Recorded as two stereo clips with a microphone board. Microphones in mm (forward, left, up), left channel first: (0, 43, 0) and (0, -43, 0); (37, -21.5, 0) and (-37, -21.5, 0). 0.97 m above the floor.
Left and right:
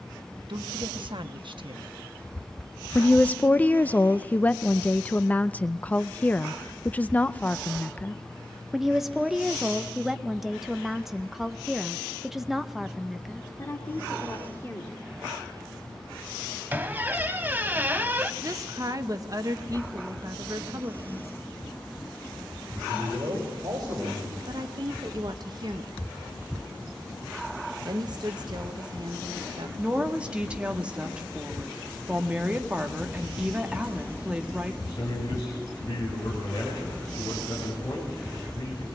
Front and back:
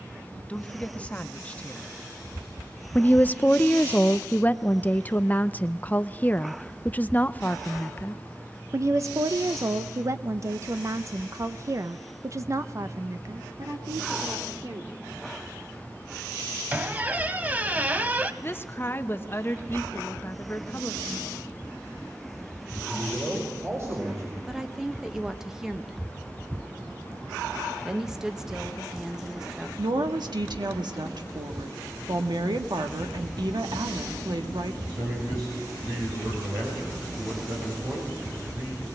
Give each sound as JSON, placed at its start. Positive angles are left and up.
{"t": 0.5, "sound": "a woman speaking", "azimuth_deg": -70, "distance_m": 1.1}
{"t": 3.0, "sound": "a woman speaking", "azimuth_deg": 40, "distance_m": 0.5}
{"t": 8.7, "sound": "a woman speaking", "azimuth_deg": -175, "distance_m": 0.7}
{"t": 13.6, "sound": "a woman speaking", "azimuth_deg": 150, "distance_m": 2.5}
{"t": 16.7, "sound": "a squeak", "azimuth_deg": -135, "distance_m": 0.9}
{"t": 18.4, "sound": "a woman speaking", "azimuth_deg": -55, "distance_m": 1.0}
{"t": 22.7, "sound": "a man speaking", "azimuth_deg": -125, "distance_m": 4.5}
{"t": 24.5, "sound": "a woman speaking", "azimuth_deg": -100, "distance_m": 1.2}
{"t": 29.8, "sound": "a woman speaking", "azimuth_deg": -165, "distance_m": 1.4}
{"t": 34.8, "sound": "a man speaking", "azimuth_deg": 140, "distance_m": 5.5}